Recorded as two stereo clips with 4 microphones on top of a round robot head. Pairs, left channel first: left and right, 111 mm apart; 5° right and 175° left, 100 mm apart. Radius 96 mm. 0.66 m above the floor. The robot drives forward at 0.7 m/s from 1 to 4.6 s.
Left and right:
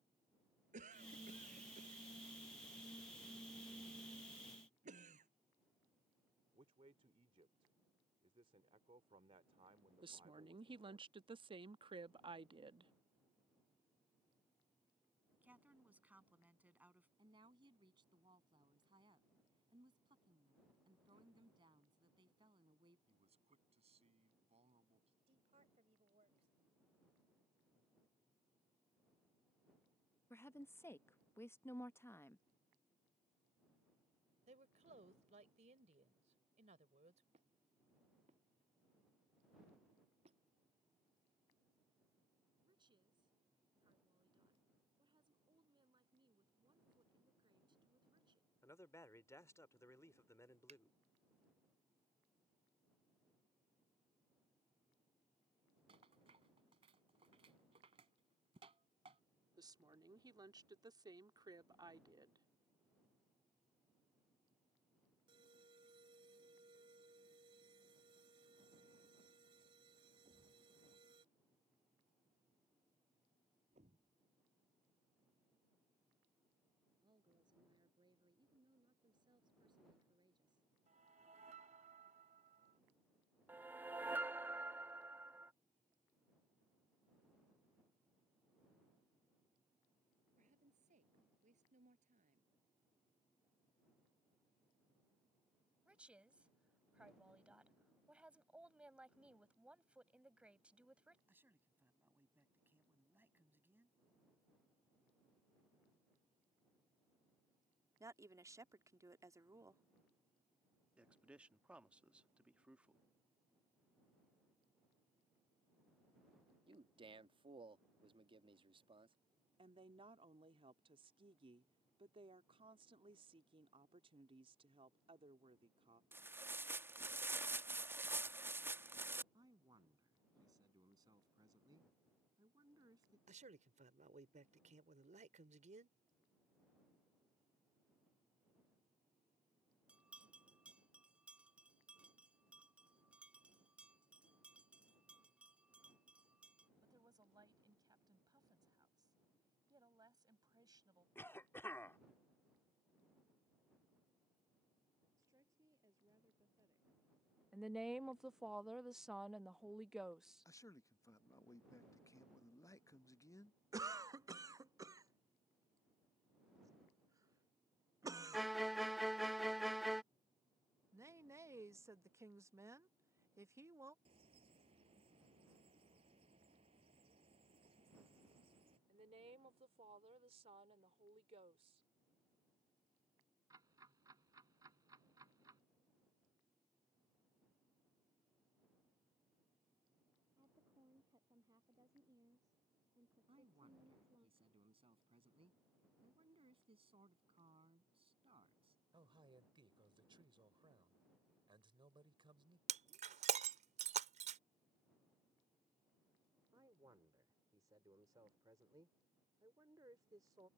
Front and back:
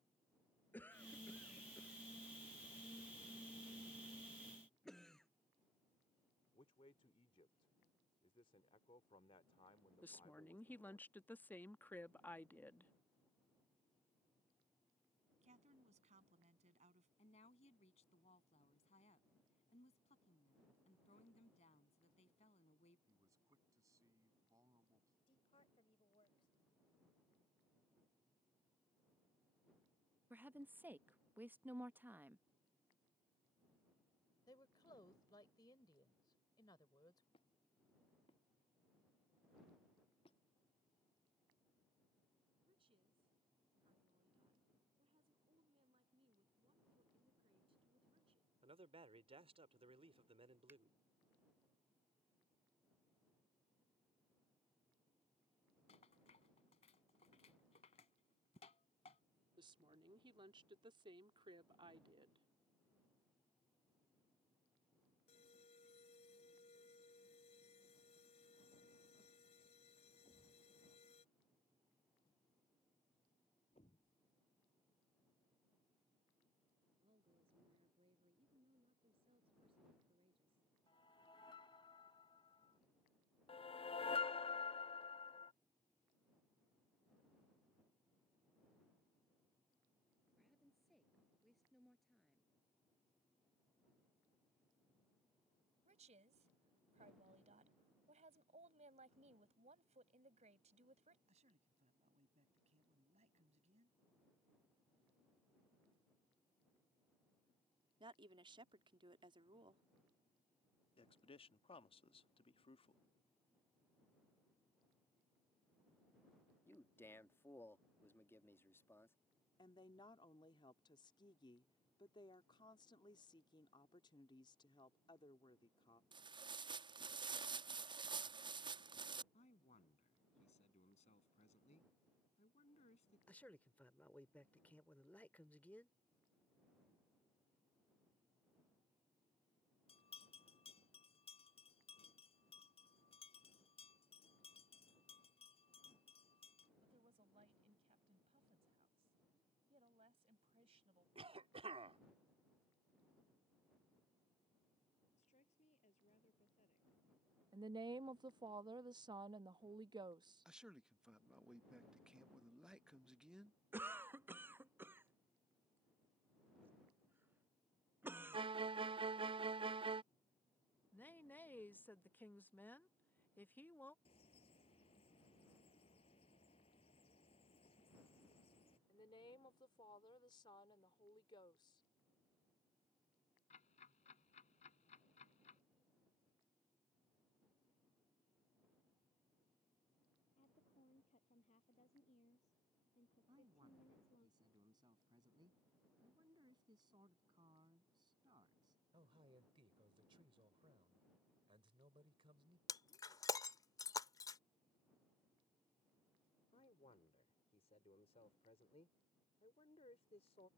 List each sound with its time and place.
0.7 s a cough: 80° right; by 5.3 s 90° right
6.5 s a man speaking: 45° right
10.0 s a woman speaking: 70° right
15.4 s a woman speaking: 165° right
17.2 s a woman speaking: 30° right
23.1 s a man speaking: 115° right
25.3 s a woman speaking: 50° right
30.3 s a woman speaking: 130° left
34.5 s a woman speaking: 60° right
37.3 s a squeak: 50° right
42.6 s a woman speaking: 135° right
48.6 s a man speaking: 155° left
50.7 s a finger snap: 110° right
55.9 s a rattle: 40° right
59.6 s a woman speaking: 140° right
65.3 s an alarm: 35° right
70.2 s a thud: 50° right
77.0 s a woman speaking: 140° right
80.9 s a whoosh: 60° right
83.5 s a whoosh: 15° right
90.4 s a woman speaking: 90° right
95.8 s a woman speaking: 170° right
101.3 s a man speaking: 160° right
108.0 s a woman speaking: 150° right
111.0 s a man speaking: 10° right
116.7 s a man speaking: 65° right
119.6 s a woman speaking: 50° right
126.1 s tearing paper: 155° right
129.3 s a man speaking: 25° right
133.3 s a man speaking: 80° right
139.9 s a bell: 10° right
146.8 s a woman speaking: 145° right
151.2 s a cough: 160° left
155.1 s a woman speaking: 20° right
157.5 s a woman speaking: 175° right
160.4 s a man speaking: 100° left
163.7 s a cough: 125° right
168.3 s a violin: straight behind
170.9 s a woman speaking: 55° right
174.1 s a bird: 45° right
178.9 s a woman speaking: 50° right
183.5 s ticking: 25° right
190.4 s a woman speaking: 25° right
193.3 s a man speaking: 125° right
198.9 s a man speaking: 135° right
202.7 s breaking glass: 65° right
206.5 s a man speaking: 30° right